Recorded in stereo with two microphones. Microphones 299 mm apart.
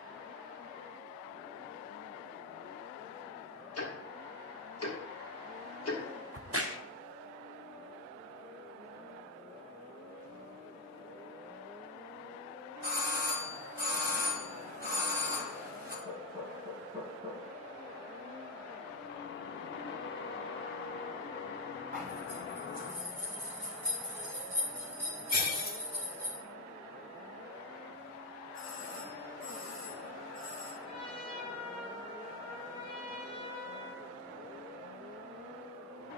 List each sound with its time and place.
3.8 s ticking: 55° left (ahead or behind), 1.4 m
6.3 s a crack: 50° right (ahead or behind), 0.6 m
12.8 s a doorbell: 30° right (ahead or behind), 1.2 m
16.1 s knocking: 30° right (ahead or behind), 4 m
18.9 s a squeak: 40° left (ahead or behind), 0.6 m
21.9 s a zipper: 35° right (ahead or behind), 3.5 m
25.3 s breaking glass: 30° left (ahead or behind), 0.7 m
28.6 s a doorbell: 50° right (ahead or behind), 3.5 m
30.8 s a trumpet: 15° right (ahead or behind), 2.5 m